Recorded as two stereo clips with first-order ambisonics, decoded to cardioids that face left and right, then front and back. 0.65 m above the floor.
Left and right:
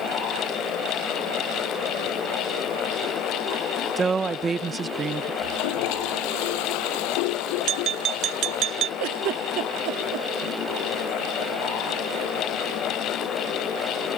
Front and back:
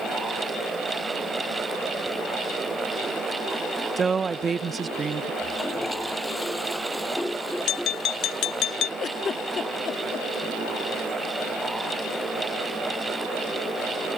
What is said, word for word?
So I bade Missus Green.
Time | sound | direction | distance
4.0 | a woman speaking | 135° right | ?
5.4 | a toilet flushing | 90° left | ?
7.7 | tapping | 45° right | ?
9.0 | a giggle | 65° right | ?